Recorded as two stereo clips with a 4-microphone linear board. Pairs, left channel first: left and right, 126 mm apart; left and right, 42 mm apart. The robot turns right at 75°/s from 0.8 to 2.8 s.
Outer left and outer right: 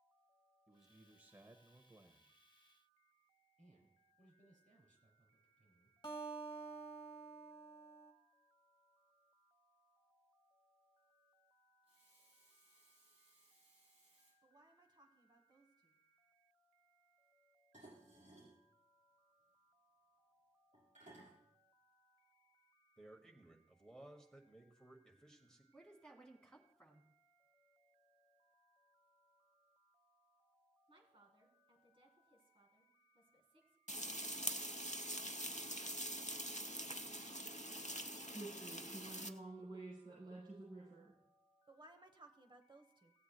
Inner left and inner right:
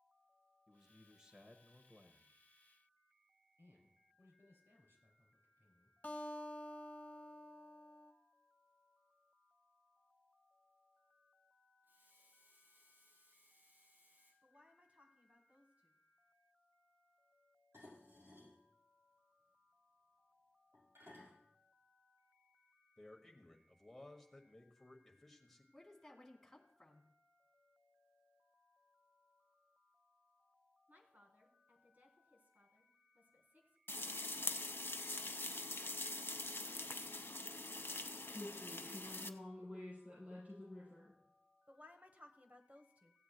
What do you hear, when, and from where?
0.7 s a man speaking: 5° right (ahead or behind), 0.9 m; by 2.3 s 20° right (ahead or behind), 0.9 m
3.6 s a man speaking: 80° right, 5 m
6.0 s a guitar: 40° left (ahead or behind), 1.5 m
11.8 s a running tap: 60° right (ahead or behind), 7 m
14.4 s a woman speaking: 35° right (ahead or behind), 2.5 m
17.7 s dishes clattering: 75° right (ahead or behind), 6 m
23.0 s a man speaking: 5° left (ahead or behind), 1.5 m
25.7 s a woman speaking: 5° left (ahead or behind), 2 m
30.9 s a woman speaking: 45° right (ahead or behind), 3 m
33.9 s frying: 65° left (ahead or behind), 0.6 m
38.3 s a woman speaking: 40° right (ahead or behind), 8.5 m
41.7 s a woman speaking: 40° right (ahead or behind), 1.1 m